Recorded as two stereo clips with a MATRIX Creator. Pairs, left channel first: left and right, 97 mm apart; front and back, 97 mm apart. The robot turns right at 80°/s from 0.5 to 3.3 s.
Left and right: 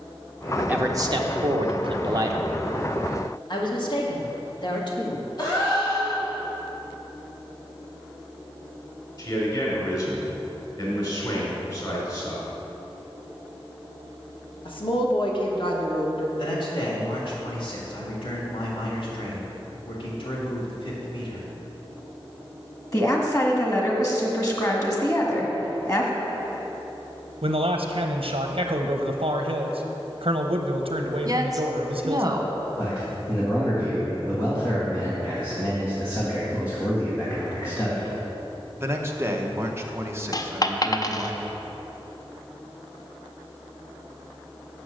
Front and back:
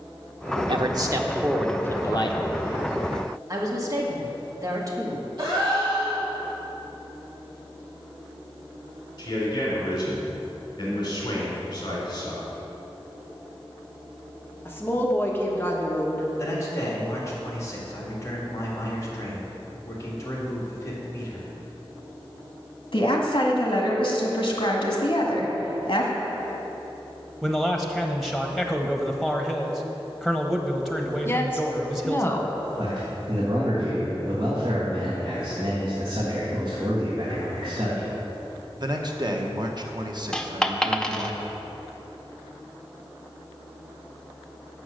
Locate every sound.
0.7 s a man speaking: 160° right, 0.9 m; by 2.5 s 15° right, 0.9 m
3.5 s a woman speaking: 125° left, 1.6 m
5.4 s a gasp: 135° left, 2.5 m
9.2 s a man speaking: 45° left, 3.5 m
14.7 s a woman speaking: 65° left, 1.3 m
16.4 s a man speaking: 55° left, 1.8 m
22.9 s a woman speaking: 35° left, 1.8 m
27.4 s a man speaking: 90° right, 0.8 m
31.2 s a woman speaking: 60° right, 0.8 m
32.8 s a man speaking: 140° left, 1.9 m
38.8 s a man speaking: 150° right, 0.9 m
40.3 s a dropped coin: 75° left, 0.6 m